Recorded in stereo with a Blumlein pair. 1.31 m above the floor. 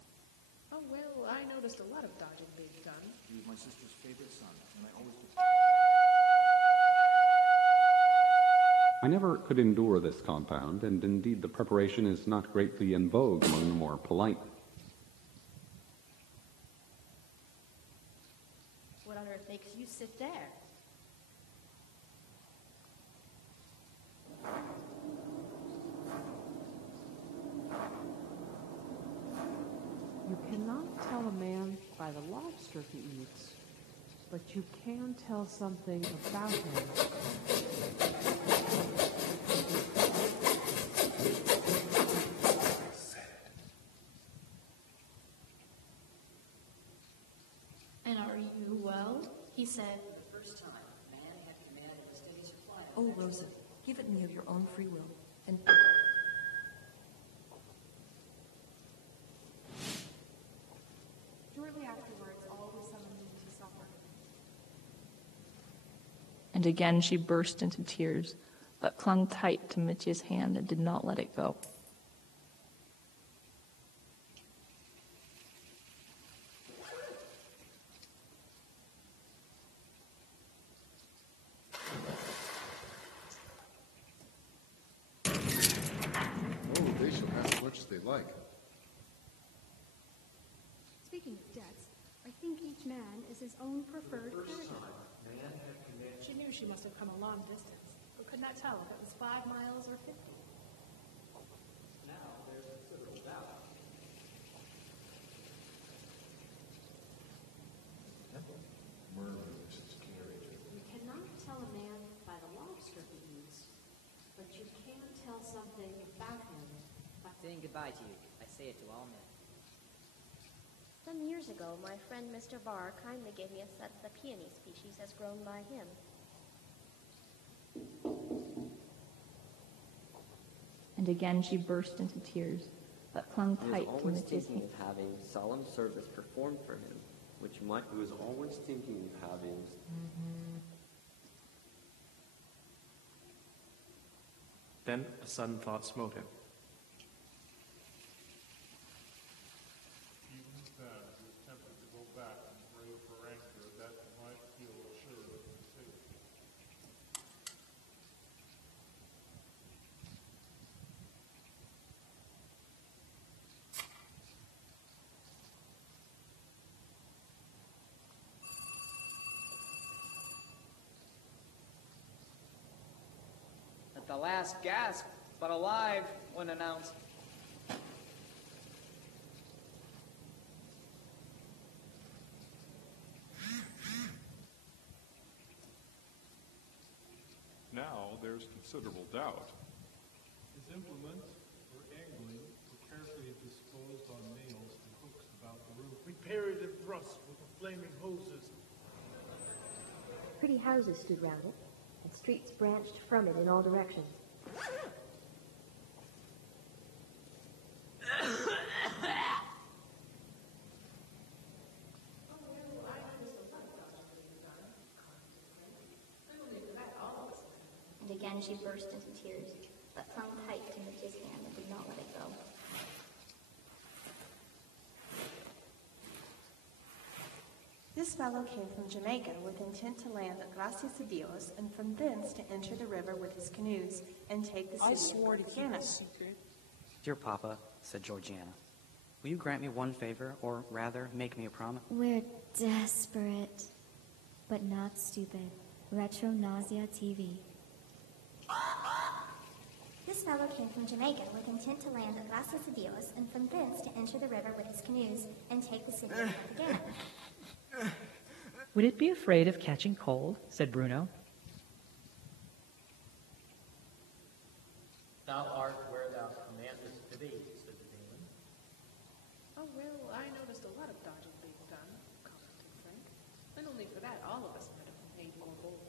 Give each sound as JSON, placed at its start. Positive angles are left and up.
{"t": 0.7, "sound": "a woman speaking", "azimuth_deg": 65, "distance_m": 1.5}
{"t": 3.3, "sound": "a man speaking", "azimuth_deg": -60, "distance_m": 2.0}
{"t": 5.4, "sound": "a flute", "azimuth_deg": -15, "distance_m": 2.5}
{"t": 9.0, "sound": "a man speaking", "azimuth_deg": -30, "distance_m": 0.8}
{"t": 13.4, "sound": "a snare drum", "azimuth_deg": -65, "distance_m": 3.5}
{"t": 19.1, "sound": "a woman speaking", "azimuth_deg": 45, "distance_m": 2.0}
{"t": 24.3, "sound": "footsteps", "azimuth_deg": -55, "distance_m": 7.0}
{"t": 30.3, "sound": "a woman speaking", "azimuth_deg": -25, "distance_m": 1.1}
{"t": 36.0, "sound": "sawing", "azimuth_deg": 45, "distance_m": 3.0}
{"t": 42.9, "sound": "whispering", "azimuth_deg": 35, "distance_m": 8.0}
{"t": 48.0, "sound": "a woman speaking", "azimuth_deg": -60, "distance_m": 2.5}
{"t": 50.1, "sound": "a man speaking", "azimuth_deg": -70, "distance_m": 3.5}
{"t": 53.0, "sound": "a woman speaking", "azimuth_deg": 65, "distance_m": 1.3}
{"t": 55.7, "sound": "a piano", "azimuth_deg": -60, "distance_m": 3.0}
{"t": 59.6, "sound": "a whoosh", "azimuth_deg": 5, "distance_m": 1.9}
{"t": 61.5, "sound": "a woman speaking", "azimuth_deg": -20, "distance_m": 9.0}
{"t": 66.5, "sound": "a woman speaking", "azimuth_deg": 5, "distance_m": 0.7}
{"t": 71.6, "sound": "a dropped coin", "azimuth_deg": -5, "distance_m": 2.0}
{"t": 76.6, "sound": "a zipper", "azimuth_deg": 45, "distance_m": 7.0}
{"t": 81.7, "sound": "a splash", "azimuth_deg": 20, "distance_m": 5.5}
{"t": 85.2, "sound": "keys jangling", "azimuth_deg": 15, "distance_m": 0.7}
{"t": 86.7, "sound": "a man speaking", "azimuth_deg": 60, "distance_m": 1.5}
{"t": 91.0, "sound": "a woman speaking", "azimuth_deg": 10, "distance_m": 3.0}
{"t": 94.0, "sound": "a man speaking", "azimuth_deg": 60, "distance_m": 3.5}
{"t": 96.2, "sound": "a woman speaking", "azimuth_deg": -70, "distance_m": 2.0}
{"t": 102.0, "sound": "a man speaking", "azimuth_deg": 60, "distance_m": 3.5}
{"t": 108.1, "sound": "a man speaking", "azimuth_deg": 40, "distance_m": 7.5}
{"t": 110.7, "sound": "a woman speaking", "azimuth_deg": 30, "distance_m": 4.5}
{"t": 117.4, "sound": "a man speaking", "azimuth_deg": -35, "distance_m": 1.6}
{"t": 121.1, "sound": "a woman speaking", "azimuth_deg": 25, "distance_m": 2.0}
{"t": 127.8, "sound": "knocking", "azimuth_deg": -10, "distance_m": 1.5}
{"t": 131.0, "sound": "a woman speaking", "azimuth_deg": -25, "distance_m": 1.1}
{"t": 133.6, "sound": "a man speaking", "azimuth_deg": 55, "distance_m": 1.5}
{"t": 137.9, "sound": "a man speaking", "azimuth_deg": -45, "distance_m": 3.5}
{"t": 139.9, "sound": "a phone buzzing", "azimuth_deg": 0, "distance_m": 1.4}
{"t": 144.9, "sound": "a man speaking", "azimuth_deg": -25, "distance_m": 1.7}
{"t": 150.3, "sound": "a man speaking", "azimuth_deg": -30, "distance_m": 7.0}
{"t": 157.1, "sound": "a buzzer", "azimuth_deg": -5, "distance_m": 1.9}
{"t": 163.7, "sound": "a thud", "azimuth_deg": -45, "distance_m": 2.5}
{"t": 168.4, "sound": "a phone ringing", "azimuth_deg": 70, "distance_m": 3.0}
{"t": 173.9, "sound": "a woman speaking", "azimuth_deg": 35, "distance_m": 2.5}
{"t": 177.3, "sound": "a drawer", "azimuth_deg": -45, "distance_m": 3.5}
{"t": 183.3, "sound": "a phone buzzing", "azimuth_deg": -60, "distance_m": 0.9}
{"t": 187.7, "sound": "a man speaking", "azimuth_deg": 45, "distance_m": 1.5}
{"t": 190.5, "sound": "a man speaking", "azimuth_deg": -25, "distance_m": 8.0}
{"t": 196.1, "sound": "a man speaking", "azimuth_deg": -10, "distance_m": 4.5}
{"t": 198.8, "sound": "laughter", "azimuth_deg": 60, "distance_m": 6.0}
{"t": 200.4, "sound": "a woman speaking", "azimuth_deg": -65, "distance_m": 0.7}
{"t": 204.4, "sound": "a zipper", "azimuth_deg": 20, "distance_m": 1.8}
{"t": 208.0, "sound": "a cough", "azimuth_deg": 0, "distance_m": 1.7}
{"t": 212.3, "sound": "a woman speaking", "azimuth_deg": 70, "distance_m": 6.0}
{"t": 218.0, "sound": "a woman speaking", "azimuth_deg": -40, "distance_m": 6.0}
{"t": 222.6, "sound": "footsteps", "azimuth_deg": -65, "distance_m": 4.5}
{"t": 228.0, "sound": "a woman speaking", "azimuth_deg": -40, "distance_m": 3.0}
{"t": 234.8, "sound": "a woman speaking", "azimuth_deg": 70, "distance_m": 0.7}
{"t": 237.0, "sound": "a man speaking", "azimuth_deg": 15, "distance_m": 1.1}
{"t": 241.9, "sound": "a woman speaking", "azimuth_deg": -40, "distance_m": 1.3}
{"t": 248.5, "sound": "an alarm", "azimuth_deg": -30, "distance_m": 9.0}
{"t": 250.1, "sound": "a woman speaking", "azimuth_deg": -60, "distance_m": 2.5}
{"t": 256.1, "sound": "crying", "azimuth_deg": -5, "distance_m": 1.5}
{"t": 258.8, "sound": "a man speaking", "azimuth_deg": -30, "distance_m": 0.6}
{"t": 265.3, "sound": "a man speaking", "azimuth_deg": -45, "distance_m": 6.5}
{"t": 269.6, "sound": "a woman speaking", "azimuth_deg": 55, "distance_m": 3.0}